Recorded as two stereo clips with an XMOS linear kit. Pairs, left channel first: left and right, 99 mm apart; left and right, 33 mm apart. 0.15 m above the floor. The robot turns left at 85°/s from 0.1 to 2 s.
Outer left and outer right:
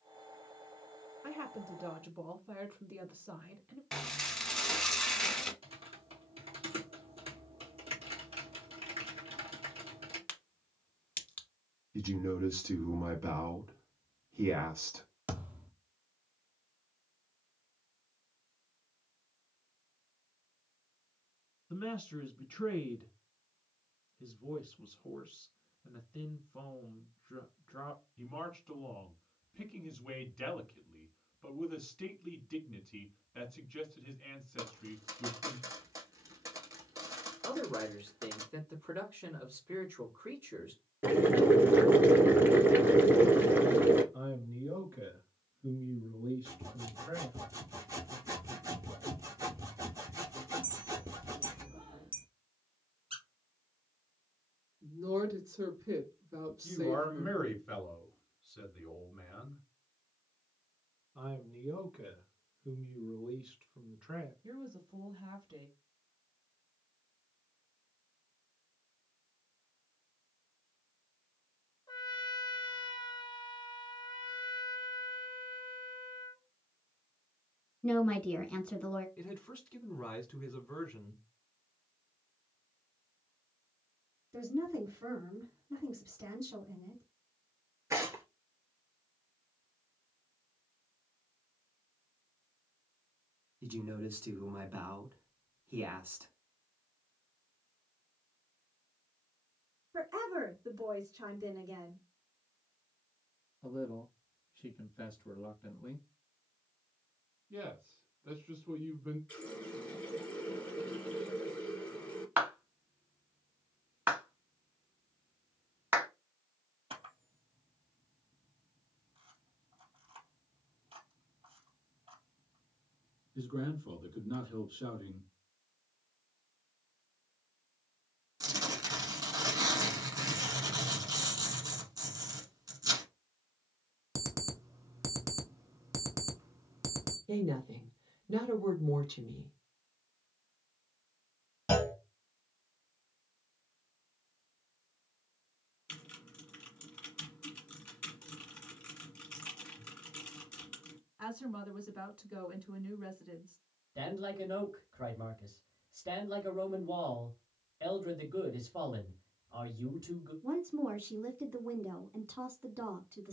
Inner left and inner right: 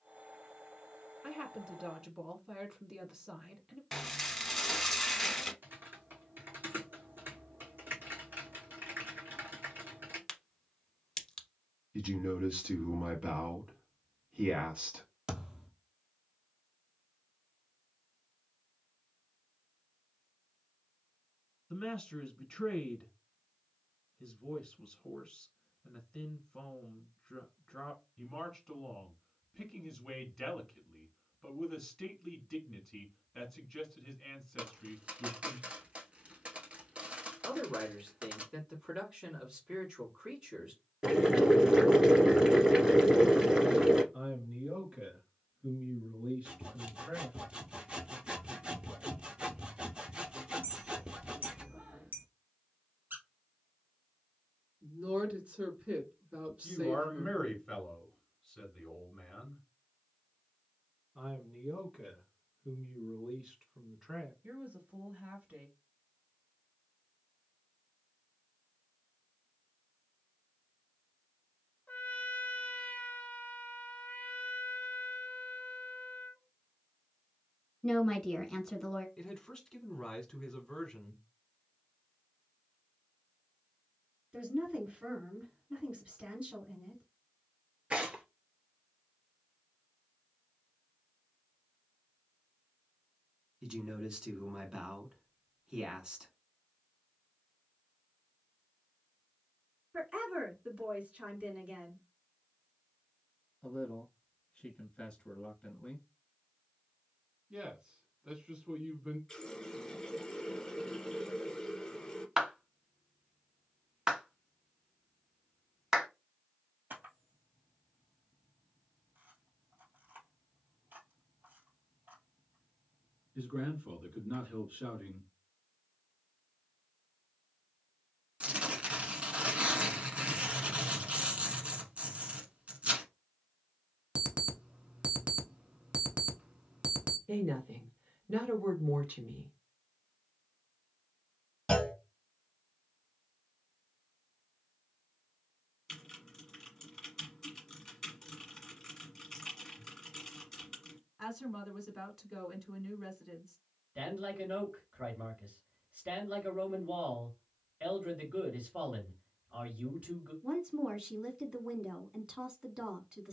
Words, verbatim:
I happened to dodge a ball fired from the other side, and it "Did you notice to whom I bowed?" he asked. "The master is betrayed." His voice was hoarse, and a thin foam dro- dropped. He marched along, picking his way delicately, but with a stately dignity that suggested his ancestry with the... Other writers think that the production of spiritual creatures... I'm Nyoka, whom you released from the trap. Nor did Sir Pitt vouchsafe... You are a merry fellow, said the old man. I am Nyoka, whom you released from the trap. Here was a full half day. No, my dear, answered the lawyer. It had first given rise to his aversion. There's nothing firm, nothing substantial in it. Did you notice to whom I bowed? He asked. Forever, the boys chimed in again. A little, she confessed reluctantly. Yes, that's just what you've been... His grandfather could not help shouting. Say nothing, not a word more to me. As her mother was about to go into a new residence. Stand like an oak, cried Marcus. Stand like a Roman wall. Eldred the Good is fallen. Are you too good? Once more she lifted the window and tossed the dog to the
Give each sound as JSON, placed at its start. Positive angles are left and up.
{"t": 1.2, "sound": "a woman speaking", "side_deg": -30, "distance_m": 1.1}
{"t": 3.9, "sound": "dishes clattering", "side_deg": 5, "distance_m": 0.8}
{"t": 5.6, "sound": "typing on a keyboard", "side_deg": -80, "distance_m": 1.4}
{"t": 10.3, "sound": "a crack", "side_deg": 15, "distance_m": 0.9}
{"t": 11.9, "sound": "a man speaking", "side_deg": -30, "distance_m": 1.7}
{"t": 15.3, "sound": "a thud", "side_deg": -20, "distance_m": 1.1}
{"t": 21.7, "sound": "a man speaking", "side_deg": 15, "distance_m": 1.1}
{"t": 28.2, "sound": "a man speaking", "side_deg": 5, "distance_m": 1.6}
{"t": 34.6, "sound": "a dropped coin", "side_deg": -35, "distance_m": 0.9}
{"t": 37.4, "sound": "a man speaking", "side_deg": -25, "distance_m": 1.7}
{"t": 41.0, "sound": "boiling", "side_deg": -25, "distance_m": 1.3}
{"t": 44.1, "sound": "a man speaking", "side_deg": -25, "distance_m": 1.9}
{"t": 46.5, "sound": "sawing", "side_deg": -35, "distance_m": 0.8}
{"t": 50.6, "sound": "a clink", "side_deg": -55, "distance_m": 1.1}
{"t": 53.1, "sound": "a squeak", "side_deg": -75, "distance_m": 1.5}
{"t": 54.8, "sound": "a woman speaking", "side_deg": -35, "distance_m": 2.0}
{"t": 56.6, "sound": "a man speaking", "side_deg": 5, "distance_m": 1.8}
{"t": 61.1, "sound": "a man speaking", "side_deg": -10, "distance_m": 1.1}
{"t": 64.4, "sound": "a woman speaking", "side_deg": -55, "distance_m": 2.0}
{"t": 71.9, "sound": "a trumpet", "side_deg": 50, "distance_m": 0.6}
{"t": 77.8, "sound": "a woman speaking", "side_deg": 10, "distance_m": 1.3}
{"t": 79.2, "sound": "a man speaking", "side_deg": 15, "distance_m": 1.7}
{"t": 84.3, "sound": "a woman speaking", "side_deg": -30, "distance_m": 2.5}
{"t": 87.9, "sound": "tearing paper", "side_deg": -30, "distance_m": 1.0}
{"t": 93.6, "sound": "a man speaking", "side_deg": -20, "distance_m": 1.3}
{"t": 99.9, "sound": "a woman speaking", "side_deg": -40, "distance_m": 1.9}
{"t": 103.6, "sound": "a man speaking", "side_deg": 20, "distance_m": 1.1}
{"t": 107.5, "sound": "a man speaking", "side_deg": -25, "distance_m": 1.1}
{"t": 109.3, "sound": "a running tap", "side_deg": 15, "distance_m": 1.3}
{"t": 112.4, "sound": "a clap", "side_deg": -20, "distance_m": 1.3}
{"t": 116.9, "sound": "a camera shutter", "side_deg": -70, "distance_m": 1.7}
{"t": 123.3, "sound": "a man speaking", "side_deg": -50, "distance_m": 1.7}
{"t": 128.4, "sound": "tearing paper", "side_deg": -40, "distance_m": 0.9}
{"t": 134.2, "sound": "an alarm clock", "side_deg": -35, "distance_m": 0.6}
{"t": 137.3, "sound": "a woman speaking", "side_deg": -55, "distance_m": 1.7}
{"t": 141.7, "sound": "a clunk", "side_deg": 25, "distance_m": 1.2}
{"t": 145.9, "sound": "typing on a keyboard", "side_deg": 10, "distance_m": 1.7}
{"t": 151.2, "sound": "a woman speaking", "side_deg": -15, "distance_m": 1.4}
{"t": 153.9, "sound": "a man speaking", "side_deg": -40, "distance_m": 2.0}
{"t": 160.4, "sound": "a woman speaking", "side_deg": -25, "distance_m": 1.2}